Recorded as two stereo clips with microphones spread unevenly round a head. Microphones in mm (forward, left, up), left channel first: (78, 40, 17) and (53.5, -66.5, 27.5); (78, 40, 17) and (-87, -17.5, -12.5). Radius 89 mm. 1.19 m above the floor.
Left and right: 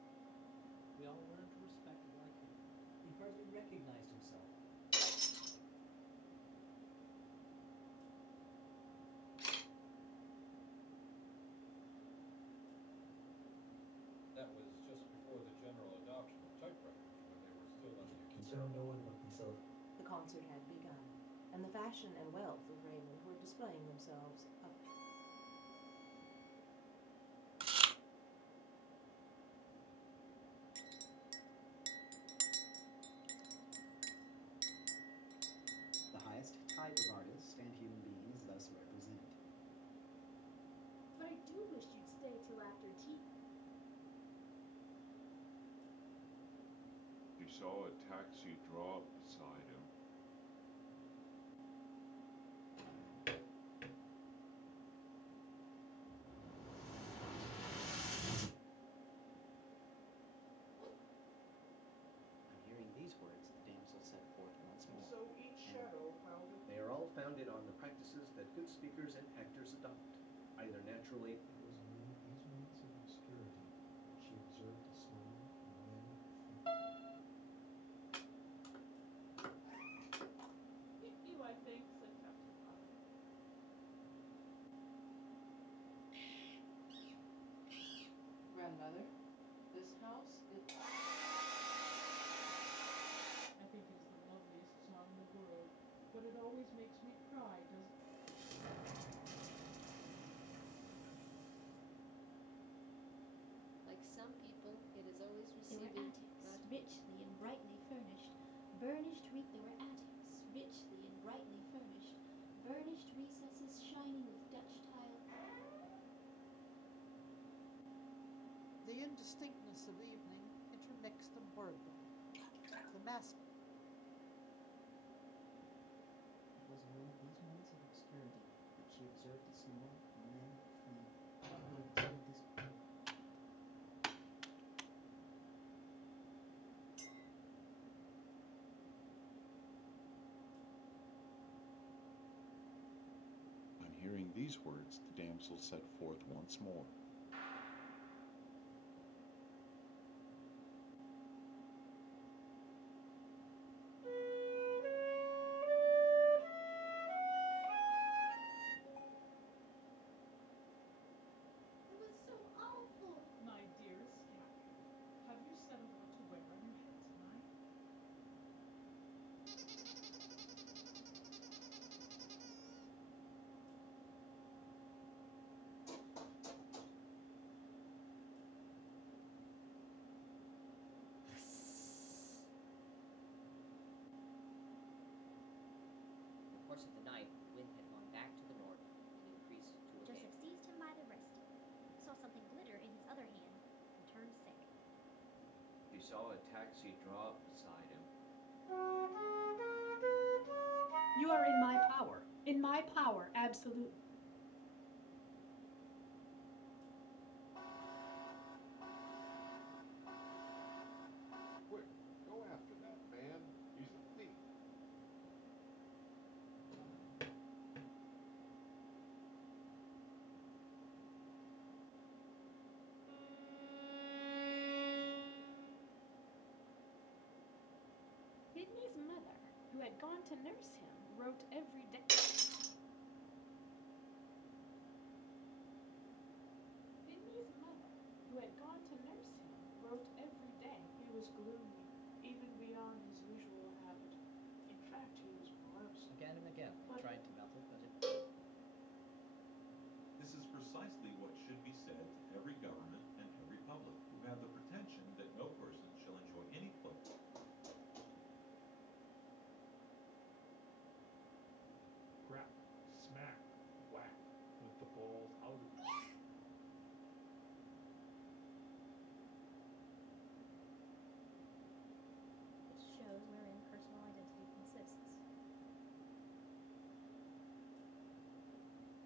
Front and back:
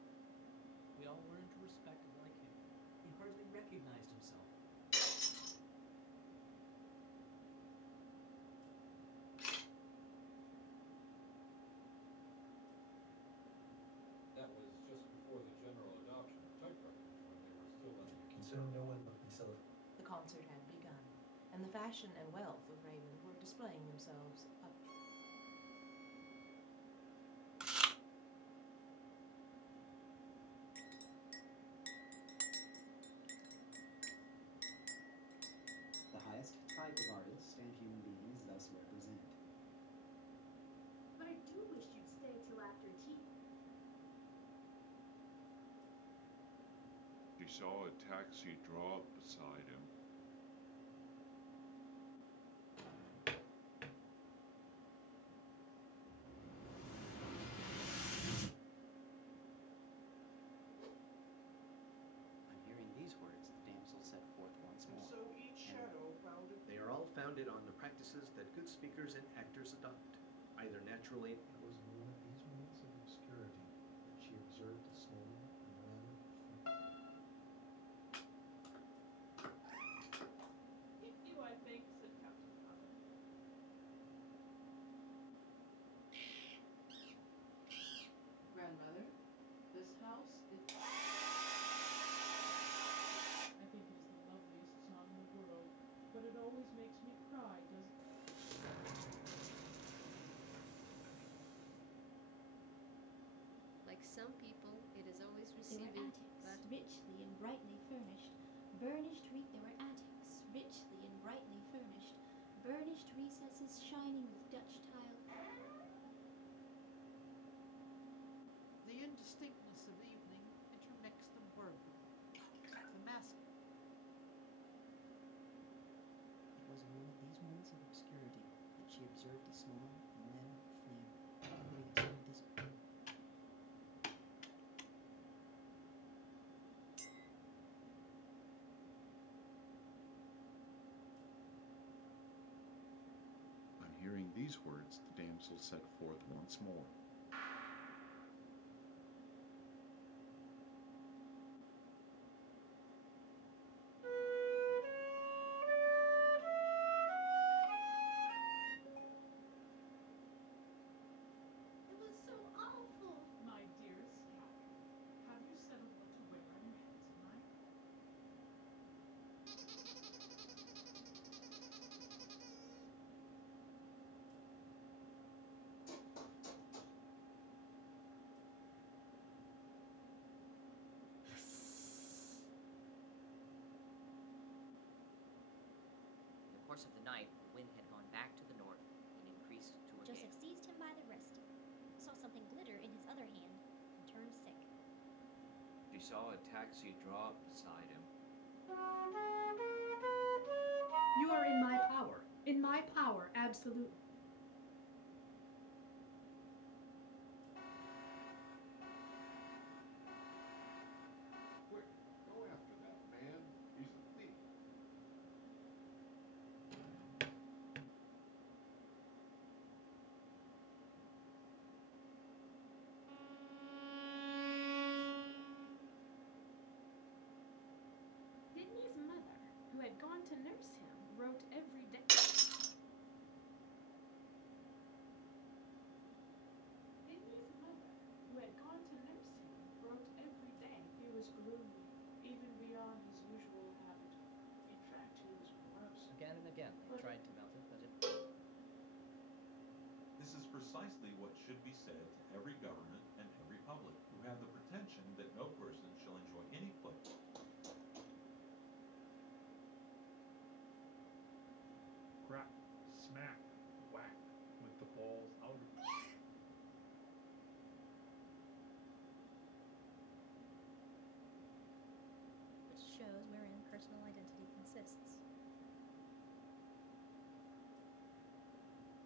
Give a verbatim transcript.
We all learned to respect and like him. He hardly recognized himself. That was just before the general adoption of typewriters, when they were still under the control. So no one but myself. The concert had begun, and the fashion and wealth of Raymond were displaying themselves up. The highest type of artist and human being is thus represented. But I do wish you'd stay till after tea. He saw a taxi draw up beside him. On hearing these words, the damsel set forth once more. And so each shadow found a... They are all founded on the practices that good speakers and actors adopt, either naturally... It was in one of these moments of obscurity that she observed a small, wan... You, I think, said Captain Potter. Grandmother, this house is... I think it is the loveliest song in the world, but it always makes me cry, does... Like some people, it is always receiving... There were attics, glad... richly and brightly furnished, burnished re... There were attics, richly and brightly furnished, burnished recesses shining with Dutch tile... The indistinctness of evening intermixed and blurred them. The mask... It was in one of these moments of obscurity that she observed a small, wan flame moving at some distance. On hearing these words, the damsel set forth once more. My dearest Catherine, have you settled what to wear on your head tonight? In the course of the night, the wind had gone back to the north and increased to a gale. Joseph seized him by the wrist, saw something glitter in his other hand, and turned sick. She saw a taxi draw up beside him. You are in my power. In my power, absolutely. Quick, go after that man. He's a thief. Sydney's mother, who had gone to nurse him, wrote every day. Sydney's mother, who had gone to nurse him, wrote every day. He was gloomy, even beyond his usual habit. In fact, he was morose. Again and again they but tried to melt it, but it... This is precisely what should be said to every government and every public who have the pretension that no person shall enjoy any place. Crack, smack, whack went the balls out of... Which shows wherein personal identity consists.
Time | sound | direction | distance
1.0 | a man speaking | 160° left | 1.2 m
3.0 | a man speaking | 135° right | 3 m
4.9 | breaking glass | 35° left | 4.5 m
9.4 | a camera shutter | 30° left | 2 m
14.3 | a man speaking | 60° left | 5.5 m
18.0 | a man speaking | 170° right | 4.5 m
20.0 | a woman speaking | 110° left | 1.8 m
24.8 | a violin | 65° left | 5.5 m
27.6 | chewing | 70° right | 0.5 m
30.8 | a clink | 60° right | 0.6 m
36.1 | a man speaking | 75° left | 2 m
41.2 | a woman speaking | 30° left | 3 m
47.4 | a man speaking | 165° left | 0.9 m
52.8 | a drawer | 100° left | 1.3 m
56.1 | an explosion | 65° left | 2.5 m
60.8 | a whoosh | 160° left | 1.5 m
62.5 | a man speaking | 140° right | 1.0 m
64.9 | a woman speaking | 145° left | 2.5 m
66.7 | a man speaking | 175° left | 1.4 m
71.5 | a man speaking | 170° right | 4 m
76.7 | a piano | 30° left | 0.6 m
78.1 | chopping | 35° left | 3 m
79.6 | a cat meowing | 130° left | 0.5 m
81.0 | a woman speaking | 155° left | 1.7 m
86.1 | a bird | 145° right | 1.4 m
88.5 | a woman speaking | 60° left | 2.5 m
90.7 | a hair dryer | 155° left | 1.6 m
93.6 | a woman speaking | 115° right | 1.6 m
98.0 | an explosion | 125° right | 1.2 m
103.8 | a woman speaking | 160° right | 0.8 m
105.7 | a woman speaking | 75° left | 1.0 m
109.5 | a woman speaking | 165° right | 2.5 m
115.3 | a squeak | 135° left | 2.5 m
118.8 | a man speaking | 25° left | 0.7 m
122.3 | dripping | 40° left | 5 m
126.5 | a man speaking | 145° left | 1.0 m
131.4 | a drawer | 150° left | 2.5 m
133.1 | typing on a keyboard | 10° right | 0.6 m
137.0 | a clink | 170° right | 4.5 m
143.8 | a man speaking | 45° left | 0.6 m
147.3 | a gunshot | 165° right | 1.8 m
154.0 | a flute | 170° right | 1.9 m
158.8 | a ringtone | 50° left | 0.8 m
161.9 | a woman speaking | 135° right | 3.5 m
163.4 | a woman speaking | 35° left | 1.8 m
169.5 | a squeak | 100° right | 0.8 m
175.9 | running footsteps | 55° left | 4 m
181.2 | a hiss | 165° right | 5 m
186.5 | a man speaking | 160° right | 0.8 m
190.1 | a woman speaking | straight behind | 0.6 m
195.9 | a man speaking | 175° left | 1.2 m
198.7 | a flute | 115° left | 1.7 m
201.2 | a woman speaking | 60° left | 1.4 m
207.6 | a buzzer | 50° left | 0.8 m
211.7 | a man speaking | 45° left | 1.1 m
216.7 | a drawer | 150° left | 0.5 m
223.1 | a violin | 155° right | 1.1 m
228.6 | a woman speaking | 55° left | 1.0 m
232.1 | breaking glass | 135° right | 1.0 m
237.1 | a woman speaking | 40° left | 2 m
241.0 | a woman speaking | 55° left | 3.5 m
246.1 | a man speaking | 115° right | 1.0 m
248.0 | a cowbell | 160° left | 1.2 m
250.2 | a man speaking | 95° left | 1.7 m
257.0 | running footsteps | 140° left | 1.5 m
262.2 | a man speaking | 150° right | 1.2 m
265.8 | a gasp | 140° right | 4 m
272.7 | a woman speaking | 175° right | 0.8 m